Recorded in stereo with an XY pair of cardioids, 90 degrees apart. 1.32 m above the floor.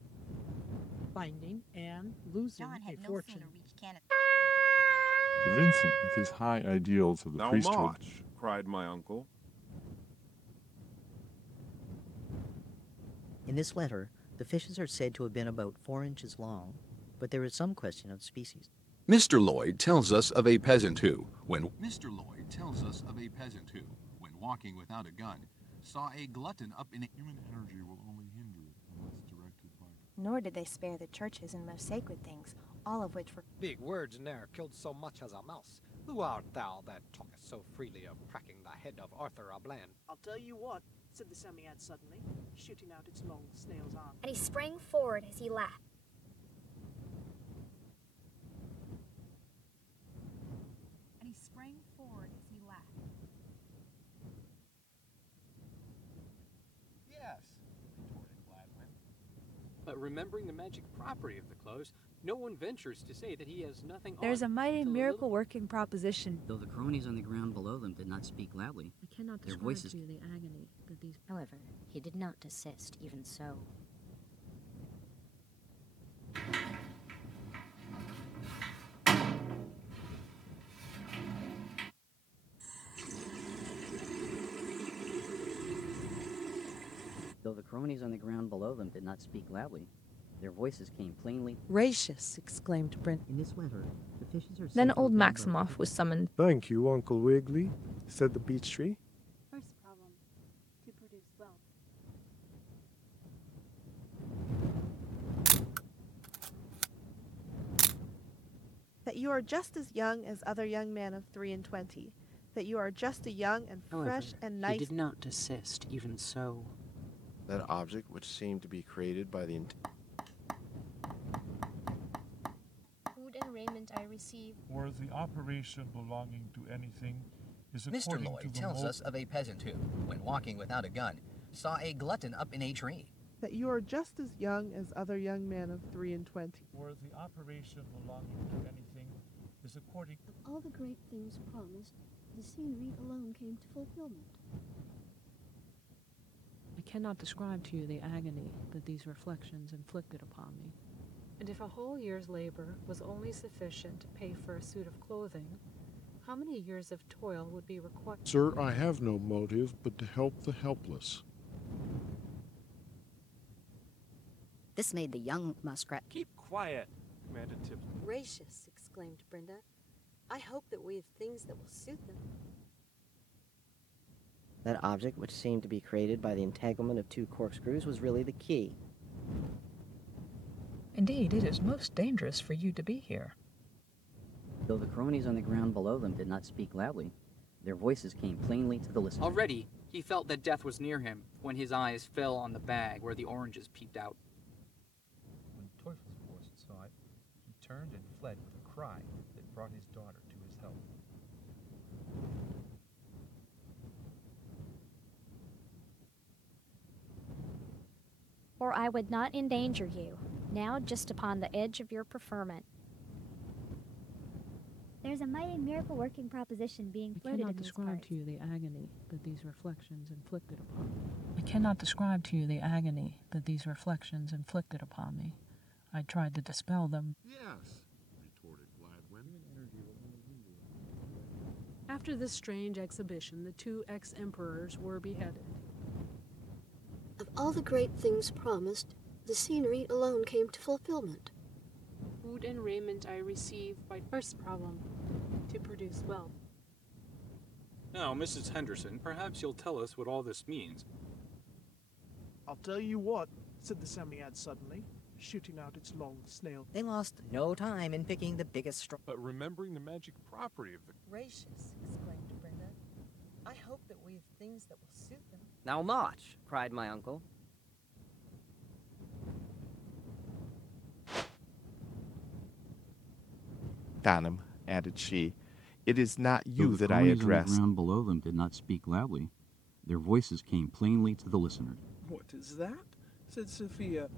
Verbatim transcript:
finding and losing John had a no fortune. Sooner reached Canada. Vincent, with his high ideals of the now priesthood. March, cried my uncle. In this letter, the fishes are said to have been about four inches long, but there is some question of species. Mister Lloyd tells us of a peasant who, when Mister Lloyd tells us of a peasant who, when walking without a gun, saw a glutton up in a human energy will only hinder it unless directed by. Nor did they spare the churches and most sacred things, all of which were big words ne'er killed so much as a mouse. Who art thou that talkest so freely of cracking the head of Arthur a Bland? I'll tell you what, said the Semiad suddenly, shooting out its long snail's arm. And he sprang forward as he laughed. And he sprang forward as he laughed. Yes, retorted Gladwin. But remembering the magic property of the clothes, no one ventures to say that he has nothing on. There's a mighty miracle-working proposition. Though the cronies on the ground below them did not speak loudly, I cannot describe voices... to you the agony that these... However, he did not desist, even so. Though the cronies on the ground below them did not speak loudly, their voices came plainly. Gracious, exclaimed Brent. In this letter, the fishes are... Then old Maximoff was summoned. Thank you, Uncle Wiggily, said the beech tree. First problem, to produce wealth. That you are just as young as other young men of three and twenty. That you are just a young and However, fresh and nice... he did not desist, even so. That object which seemed to be created by the... Food and raiment I receive. Or the operation belonging to anything is according Mister Lloyd to tells us of a peasant who, when walking without a gun, saw a glutton up in a tree. That you are just as young as other young men of three and twenty. Or the operation belonging to anything is according... Of all the great things promised, the scenery alone came to fulfillment. I cannot describe to you the agony that these reflections inflicted upon me. And if a whole year's labor was only sufficient to pay for a suit of clothing, how many years of toil would be required? Sir, I have no motive but to help the helpless. This made the young muskrat... Keep quiet, commanded Tip. Gracious, exclaimed Brenda. I hope that we have things that will suit them. That object, which seemed to be created by the entanglement of two corkscrews, was really the key. Indeed, it is most dangerous for you to be here. Though the cronies on the ground below them did not speak loudly, their voices came plainly to the listener. Already, he felt that death was near him when his eyes fell on the bag where the oranges peeped out. When Teufelsbürst saw it, he turned and fled with a cry that brought his daughter to his help. Or I would not endanger you, now just upon the edge of your preferment. There's a mighty miracle-working proposition being floated in these parts. I cannot describe to you the agony that these reflections inflicted upon me. I cannot describe to you the agony that these reflections inflicted upon me. I tried to dispel them. Yes, retorted Gladwin. After this strange exhibition, the two ex-emperors were beheaded. Of all the great things promised, the scenery alone came to fulfillment. Food and raiment I receive by first problem, to produce wealth. Now, Missus Henderson, perhaps you'll tell us what all this means. I'll tell you what, said the Semiad suddenly, shooting out its long snail. They lost no time in picking the biggest straw. But remembering the magic property of the... Gracious, exclaimed Brenda. I hope that we have things that will suit them. Now march, cried my uncle. Donham, added she, it is not you that I address. The ground below them did not speak loudly. Their voices came plainly to the listener. What is that? Said Sophia.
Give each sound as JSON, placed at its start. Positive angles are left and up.
{"t": 1.1, "sound": "a woman speaking", "azimuth_deg": 30}
{"t": 2.6, "sound": "a woman speaking", "azimuth_deg": -50}
{"t": 4.1, "sound": "a trumpet", "azimuth_deg": -60}
{"t": 5.5, "sound": "a man speaking", "azimuth_deg": 10}
{"t": 7.4, "sound": "a man speaking", "azimuth_deg": -30}
{"t": 13.5, "sound": "a man speaking", "azimuth_deg": 20}
{"t": 19.1, "sound": "a man speaking", "azimuth_deg": -15}
{"t": 21.8, "sound": "a man speaking", "azimuth_deg": -30}
{"t": 27.2, "sound": "a man speaking", "azimuth_deg": -65}
{"t": 30.2, "sound": "a woman speaking", "azimuth_deg": 10}
{"t": 33.6, "sound": "a man speaking", "azimuth_deg": 15}
{"t": 40.1, "sound": "a woman speaking", "azimuth_deg": 25}
{"t": 44.2, "sound": "a woman speaking", "azimuth_deg": -45}
{"t": 51.2, "sound": "a woman speaking", "azimuth_deg": -55}
{"t": 57.1, "sound": "a man speaking", "azimuth_deg": -5}
{"t": 59.9, "sound": "a man speaking", "azimuth_deg": 0}
{"t": 64.2, "sound": "a woman speaking", "azimuth_deg": -60}
{"t": 66.5, "sound": "a man speaking", "azimuth_deg": -70}
{"t": 69.0, "sound": "a woman speaking", "azimuth_deg": -60}
{"t": 71.3, "sound": "a woman speaking", "azimuth_deg": -5}
{"t": 76.3, "sound": "a sliding door", "azimuth_deg": -50}
{"t": 82.6, "sound": "a running tap", "azimuth_deg": -40}
{"t": 87.4, "sound": "a man speaking", "azimuth_deg": 55}
{"t": 91.7, "sound": "a woman speaking", "azimuth_deg": 35}
{"t": 93.3, "sound": "a man speaking", "azimuth_deg": -65}
{"t": 94.8, "sound": "a woman speaking", "azimuth_deg": 5}
{"t": 96.4, "sound": "a man speaking", "azimuth_deg": 20}
{"t": 99.5, "sound": "a woman speaking", "azimuth_deg": -55}
{"t": 105.5, "sound": "a camera shutter", "azimuth_deg": -70}
{"t": 109.1, "sound": "a woman speaking", "azimuth_deg": 0}
{"t": 113.9, "sound": "a woman speaking", "azimuth_deg": -10}
{"t": 117.5, "sound": "a man speaking", "azimuth_deg": 55}
{"t": 119.8, "sound": "tapping", "azimuth_deg": -15}
{"t": 123.2, "sound": "a woman speaking", "azimuth_deg": -30}
{"t": 124.7, "sound": "a man speaking", "azimuth_deg": -35}
{"t": 127.9, "sound": "a man speaking", "azimuth_deg": 15}
{"t": 133.4, "sound": "a woman speaking", "azimuth_deg": 0}
{"t": 136.7, "sound": "a man speaking", "azimuth_deg": -30}
{"t": 140.3, "sound": "a woman speaking", "azimuth_deg": 5}
{"t": 146.8, "sound": "a woman speaking", "azimuth_deg": -60}
{"t": 151.4, "sound": "a woman speaking", "azimuth_deg": -45}
{"t": 158.3, "sound": "a man speaking", "azimuth_deg": 55}
{"t": 164.8, "sound": "a woman speaking", "azimuth_deg": 15}
{"t": 166.1, "sound": "a man speaking", "azimuth_deg": -55}
{"t": 168.0, "sound": "a woman speaking", "azimuth_deg": 0}
{"t": 174.7, "sound": "a man speaking", "azimuth_deg": -65}
{"t": 180.9, "sound": "a woman speaking", "azimuth_deg": 0}
{"t": 184.7, "sound": "a man speaking", "azimuth_deg": -55}
{"t": 189.2, "sound": "a man speaking", "azimuth_deg": 50}
{"t": 195.6, "sound": "a man speaking", "azimuth_deg": -45}
{"t": 208.6, "sound": "a woman speaking", "azimuth_deg": -35}
{"t": 215.0, "sound": "a woman speaking", "azimuth_deg": -50}
{"t": 217.2, "sound": "a woman speaking", "azimuth_deg": 25}
{"t": 221.4, "sound": "a woman speaking", "azimuth_deg": -10}
{"t": 227.2, "sound": "a man speaking", "azimuth_deg": -70}
{"t": 229.2, "sound": "a man speaking", "azimuth_deg": -65}
{"t": 231.9, "sound": "a woman speaking", "azimuth_deg": -5}
{"t": 237.2, "sound": "a woman speaking", "azimuth_deg": -30}
{"t": 242.2, "sound": "a woman speaking", "azimuth_deg": -45}
{"t": 244.1, "sound": "a woman speaking", "azimuth_deg": -40}
{"t": 247.9, "sound": "a man speaking", "azimuth_deg": -45}
{"t": 252.5, "sound": "a woman speaking", "azimuth_deg": 55}
{"t": 256.7, "sound": "a man speaking", "azimuth_deg": 65}
{"t": 259.1, "sound": "a man speaking", "azimuth_deg": -40}
{"t": 261.1, "sound": "a woman speaking", "azimuth_deg": -65}
{"t": 265.6, "sound": "a man speaking", "azimuth_deg": -30}
{"t": 271.1, "sound": "a whoosh", "azimuth_deg": -10}
{"t": 274.0, "sound": "a man speaking", "azimuth_deg": 35}
{"t": 276.6, "sound": "a man speaking", "azimuth_deg": -50}
{"t": 282.0, "sound": "a woman speaking", "azimuth_deg": 20}